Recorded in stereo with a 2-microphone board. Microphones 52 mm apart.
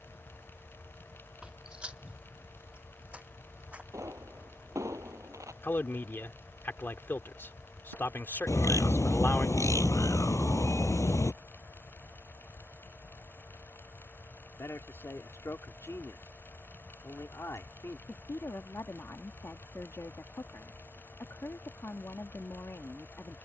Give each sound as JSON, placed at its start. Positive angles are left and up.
{"t": 1.4, "sound": "footsteps", "side_deg": -20}
{"t": 3.9, "sound": "a pop", "side_deg": -80}
{"t": 5.6, "sound": "a man speaking", "side_deg": 45}
{"t": 8.5, "sound": "a bird", "side_deg": 75}
{"t": 14.6, "sound": "a man speaking", "side_deg": 65}
{"t": 18.1, "sound": "a woman speaking", "side_deg": 65}